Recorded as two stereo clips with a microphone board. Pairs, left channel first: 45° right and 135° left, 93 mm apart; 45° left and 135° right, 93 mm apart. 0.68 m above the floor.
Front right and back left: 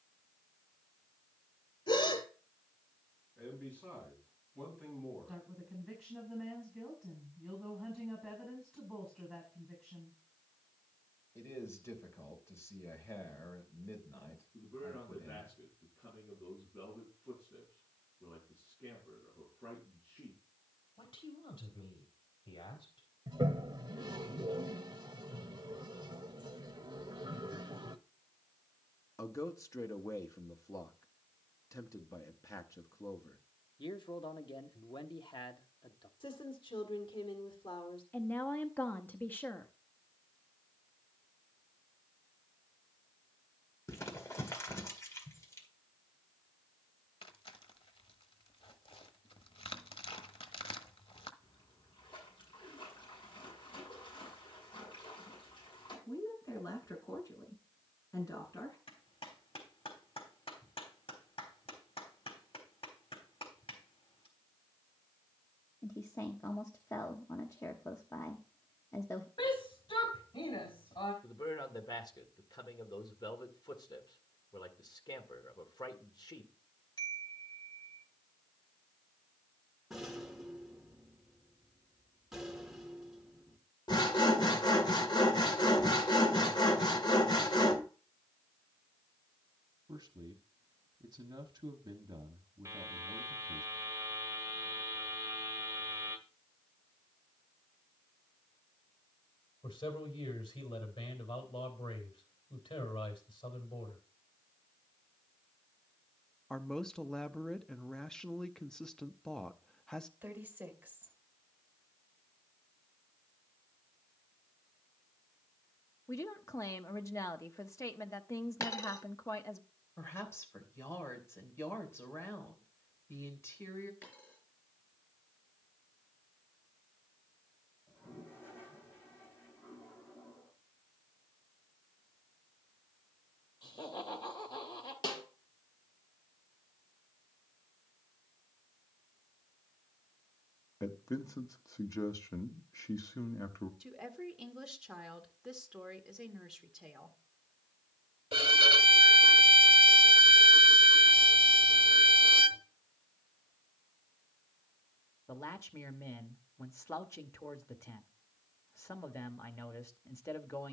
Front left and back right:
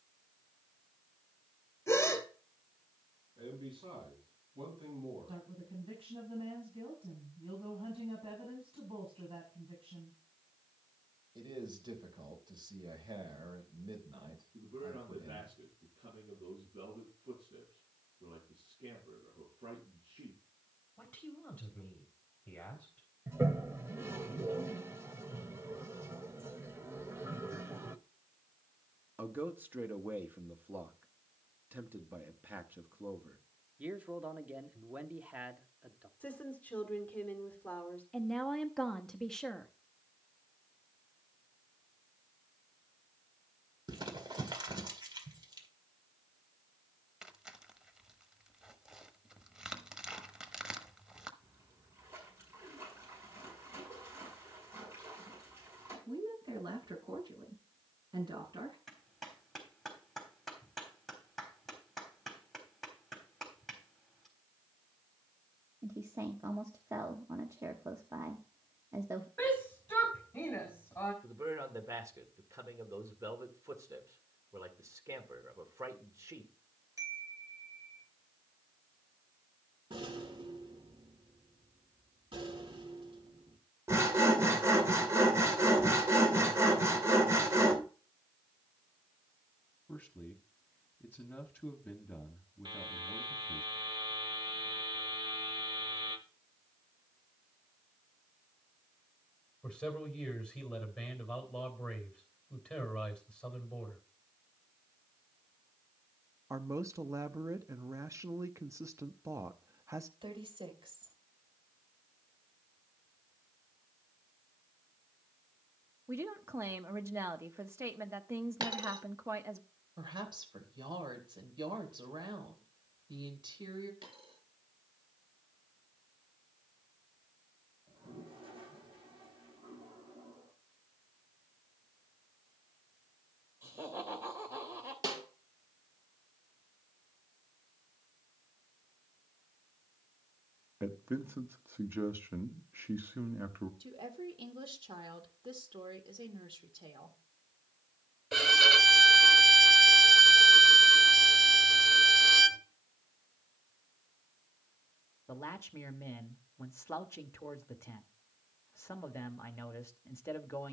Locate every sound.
1.9 s a gasp: 15° right, 3 m
3.4 s a man speaking: 120° right, 4 m
5.3 s a woman speaking: 130° right, 5.5 m
11.3 s a man speaking: 105° right, 3.5 m
14.5 s a man speaking: 110° right, 6 m
21.0 s a man speaking: 30° right, 3.5 m
23.3 s a toilet flushing: 165° left, 0.7 m
29.2 s a man speaking: 75° right, 1.1 m
33.8 s a man speaking: 65° right, 1.0 m
36.2 s a woman speaking: 25° right, 1.6 m
38.1 s a woman speaking: 30° right, 0.6 m
43.9 s crumpling: 100° right, 1.9 m
47.2 s tearing paper: 50° right, 1.2 m
51.4 s a splash: 75° right, 6.5 m
56.1 s a woman speaking: 95° right, 6.5 m
58.9 s a clap: 45° right, 4 m
65.8 s a woman speaking: 90° right, 0.9 m
69.4 s a shout: 25° right, 3 m
71.2 s a man speaking: 80° right, 2 m
77.0 s a chime: 80° right, 3.5 m
79.9 s a rattle: 140° right, 1.7 m
83.9 s sawing: 80° right, 2.5 m
89.9 s a man speaking: 110° left, 1.1 m
92.7 s a buzzer: 165° right, 1.6 m
99.6 s a man speaking: 35° right, 3 m
106.5 s a man speaking: 125° right, 0.6 m
110.2 s a woman speaking: 155° right, 2 m
116.1 s a woman speaking: 85° right, 0.9 m
118.6 s a dropped coin: 100° right, 1.5 m
120.0 s a woman speaking: 105° right, 3 m
124.0 s a dropped coin: 115° right, 5 m
127.9 s a toilet flushing: 110° right, 6.5 m
133.6 s laughter: 75° right, 3 m
135.0 s a snare drum: 85° right, 3.5 m
140.8 s a man speaking: 80° right, 1.0 m
143.8 s a woman speaking: 140° right, 1.7 m
148.3 s a violin: 135° left, 1.2 m
155.3 s a man speaking: straight ahead, 1.0 m